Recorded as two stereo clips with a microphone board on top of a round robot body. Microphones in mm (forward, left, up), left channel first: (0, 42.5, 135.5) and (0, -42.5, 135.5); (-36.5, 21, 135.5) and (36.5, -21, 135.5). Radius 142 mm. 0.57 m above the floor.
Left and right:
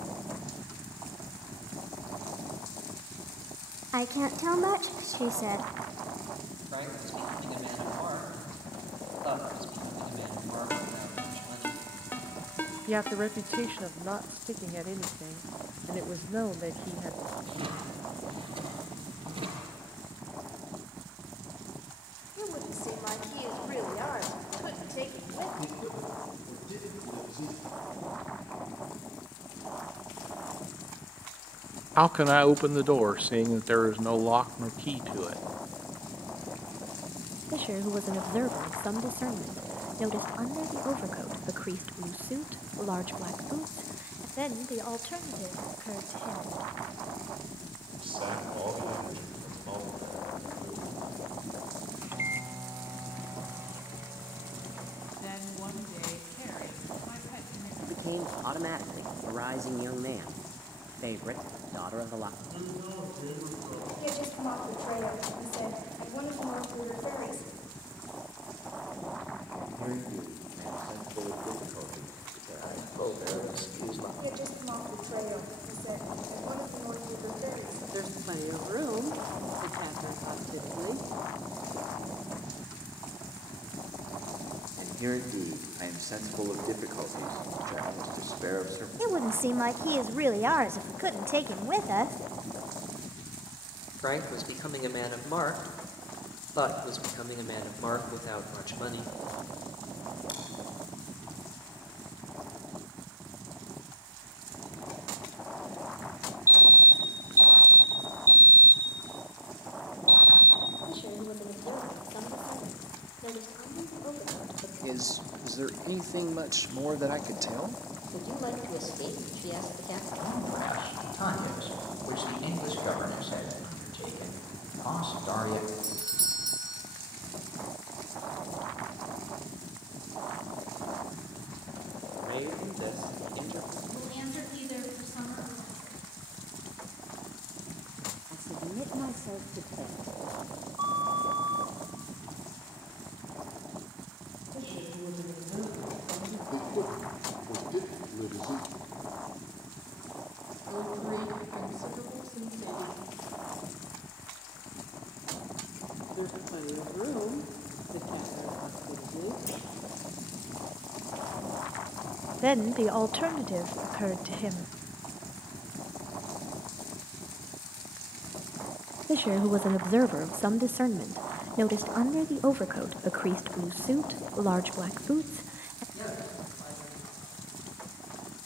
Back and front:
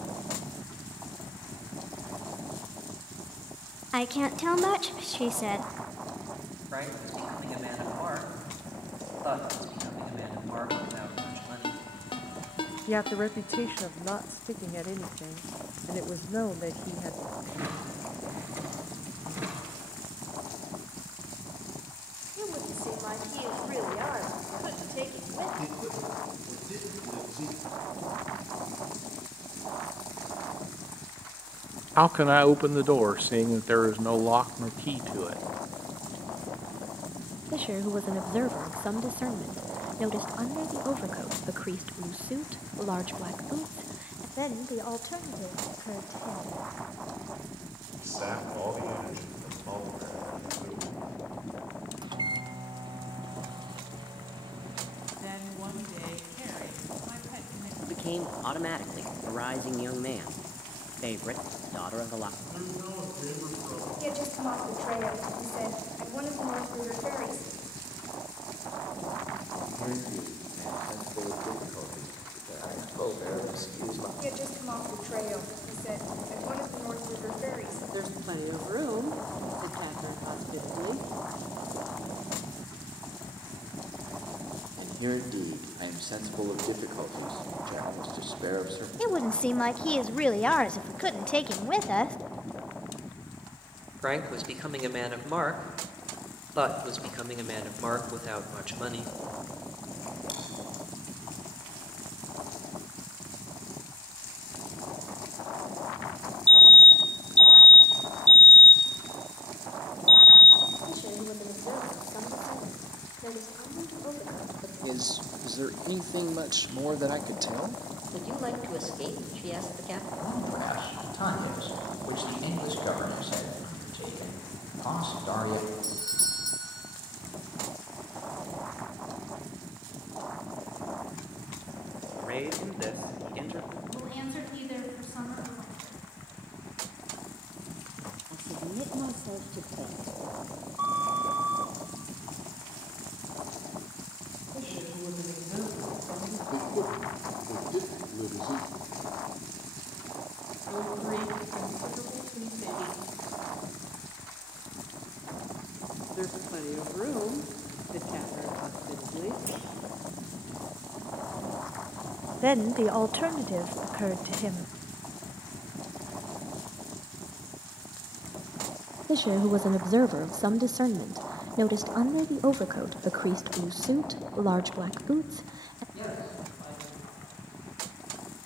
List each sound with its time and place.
3.9 s a woman speaking: 115° right, 1.3 m
6.7 s a man speaking: 95° right, 5 m
10.7 s a ringtone: 160° left, 2 m
12.9 s a woman speaking: 155° right, 0.8 m
17.4 s a drawer: 100° right, 4 m
22.4 s a woman speaking: 35° left, 4 m
25.6 s a man speaking: 55° left, 9 m
32.0 s a man speaking: 45° right, 0.6 m
37.5 s a woman speaking: 70° right, 1.0 m
44.4 s a woman speaking: 150° left, 1.2 m
47.9 s a man speaking: 90° right, 5.5 m
52.0 s a microwave: 30° right, 0.7 m
55.2 s a woman speaking: 35° left, 4.5 m
57.8 s a man speaking: 140° right, 1.0 m
62.4 s a man speaking: 100° right, 7 m
64.0 s a woman speaking: 65° left, 5 m
69.5 s a man speaking: 145° right, 3 m
72.6 s a man speaking: 105° left, 3 m
74.2 s a woman speaking: 125° right, 4.5 m
77.9 s a woman speaking: 55° right, 2.5 m
84.8 s a man speaking: 45° right, 2.5 m
89.0 s a woman speaking: 140° right, 1.0 m
94.0 s a man speaking: 50° left, 2.5 m
100.3 s chewing: 120° left, 6 m
106.5 s a fire alarm: 135° right, 2 m
110.9 s a woman speaking: 105° left, 3.5 m
114.8 s a man speaking: 50° right, 1.0 m
118.1 s a woman speaking: 50° left, 4 m
120.2 s a man speaking: 120° left, 5 m
125.8 s a doorbell: 65° right, 4 m
132.2 s a man speaking: 100° right, 3 m
133.9 s a woman speaking: 80° left, 5.5 m
138.3 s a woman speaking: 30° right, 1.2 m
140.8 s a flute: 90° right, 1.4 m
144.5 s a woman speaking: 120° right, 5 m
146.5 s a man speaking: 125° left, 2 m
150.7 s a woman speaking: 140° right, 3.5 m
156.2 s a woman speaking: 80° left, 1.8 m
159.5 s a clunk: 35° left, 3 m
162.4 s a woman speaking: 45° right, 0.7 m
169.1 s a woman speaking: 35° right, 0.8 m
175.9 s a man speaking: 130° left, 9 m